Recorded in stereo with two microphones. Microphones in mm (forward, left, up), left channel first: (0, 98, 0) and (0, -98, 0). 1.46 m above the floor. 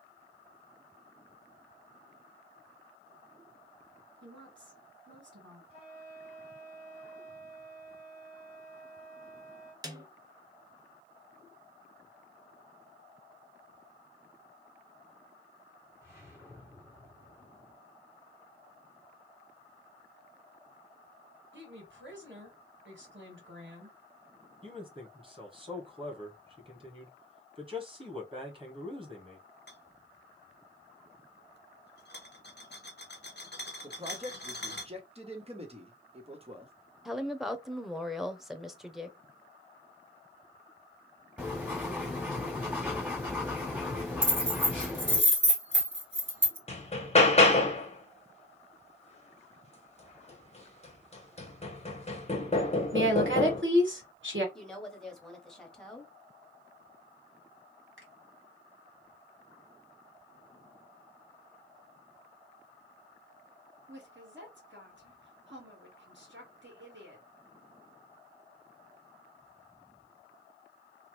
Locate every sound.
4.2 s a woman speaking: 75° right (ahead or behind), 2.0 m
5.7 s a flute: 30° right (ahead or behind), 1.8 m
9.8 s a snare drum: 20° right (ahead or behind), 0.6 m
16.0 s a whoosh: 15° right (ahead or behind), 1.4 m
21.5 s a woman speaking: 75° right (ahead or behind), 1.9 m
24.6 s a man speaking: 25° right (ahead or behind), 1.5 m
29.7 s a rattle: 60° left (ahead or behind), 1.0 m
33.8 s a man speaking: 30° right (ahead or behind), 0.9 m
37.0 s a woman speaking: centre (ahead or behind), 0.6 m
41.4 s writing: 10° right (ahead or behind), 1.6 m
44.2 s keys jangling: 70° right (ahead or behind), 1.8 m
46.7 s hammering: 30° left (ahead or behind), 0.9 m
52.9 s a woman speaking: 75° right (ahead or behind), 1.8 m
54.5 s a woman speaking: 5° left (ahead or behind), 1.1 m
58.0 s a finger snap: 90° right, 1.5 m
63.9 s a woman speaking: 70° right (ahead or behind), 1.7 m